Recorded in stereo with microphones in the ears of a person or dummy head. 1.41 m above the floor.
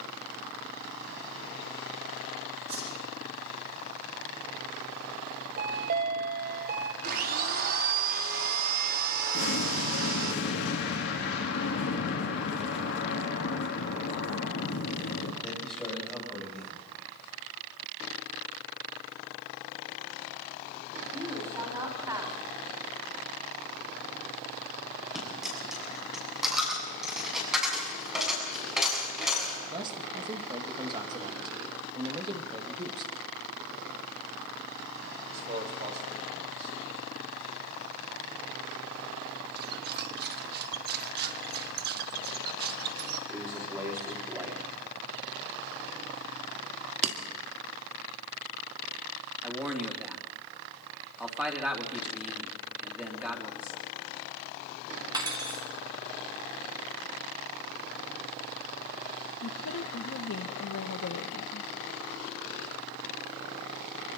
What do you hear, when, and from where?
2.7 s a whoosh: 50° right (ahead or behind), 4 m
5.6 s a chime: 50° right (ahead or behind), 2 m
7.0 s a blender: 55° right (ahead or behind), 2.5 m
9.3 s an explosion: 70° left (ahead or behind), 4 m
15.4 s a man speaking: centre (ahead or behind), 7 m
21.1 s a woman speaking: 20° right (ahead or behind), 5 m
25.1 s a dropped coin: 5° right (ahead or behind), 6.5 m
29.7 s a man speaking: 25° right (ahead or behind), 1.9 m
35.3 s a man speaking: 40° right (ahead or behind), 4.5 m
39.5 s a squeak: 55° right (ahead or behind), 1.2 m
43.3 s a man speaking: 15° right (ahead or behind), 4 m
47.0 s breaking glass: 40° right (ahead or behind), 2 m
49.4 s a man speaking: 5° right (ahead or behind), 3 m
55.1 s cutlery clinking: 25° right (ahead or behind), 2.5 m
59.4 s a woman speaking: 70° left (ahead or behind), 1.0 m